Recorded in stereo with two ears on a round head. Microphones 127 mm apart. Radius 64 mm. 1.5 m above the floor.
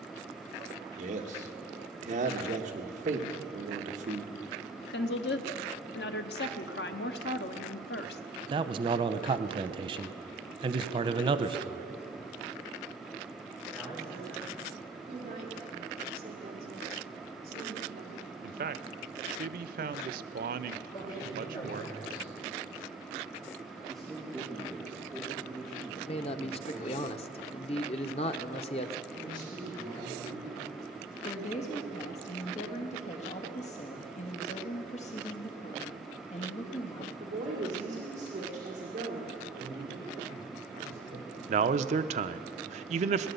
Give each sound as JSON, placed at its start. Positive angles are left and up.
{"t": 1.0, "sound": "a man speaking", "side_deg": -55, "distance_m": 1.4}
{"t": 4.9, "sound": "a woman speaking", "side_deg": 85, "distance_m": 0.7}
{"t": 8.4, "sound": "a man speaking", "side_deg": -35, "distance_m": 0.7}
{"t": 13.7, "sound": "a man speaking", "side_deg": 5, "distance_m": 4.0}
{"t": 15.1, "sound": "a woman speaking", "side_deg": -45, "distance_m": 3.5}
{"t": 18.4, "sound": "a man speaking", "side_deg": -60, "distance_m": 0.6}
{"t": 20.9, "sound": "a man speaking", "side_deg": 30, "distance_m": 7.0}
{"t": 23.9, "sound": "a man speaking", "side_deg": 0, "distance_m": 2.5}
{"t": 25.9, "sound": "a man speaking", "side_deg": 45, "distance_m": 0.6}
{"t": 29.1, "sound": "a man speaking", "side_deg": 35, "distance_m": 6.0}
{"t": 31.2, "sound": "a woman speaking", "side_deg": 50, "distance_m": 1.9}
{"t": 37.2, "sound": "a woman speaking", "side_deg": -55, "distance_m": 1.9}
{"t": 39.6, "sound": "a man speaking", "side_deg": -50, "distance_m": 6.5}
{"t": 41.5, "sound": "a man speaking", "side_deg": -50, "distance_m": 0.6}